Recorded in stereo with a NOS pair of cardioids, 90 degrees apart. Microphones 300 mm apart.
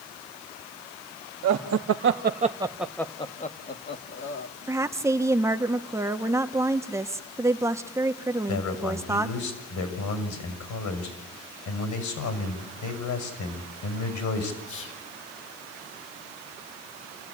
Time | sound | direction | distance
1.4 | laughter | 65° right | 2.0 m
4.7 | a woman speaking | 10° right | 1.5 m
8.5 | a man speaking | 70° left | 6.5 m
14.7 | whispering | 70° left | 4.5 m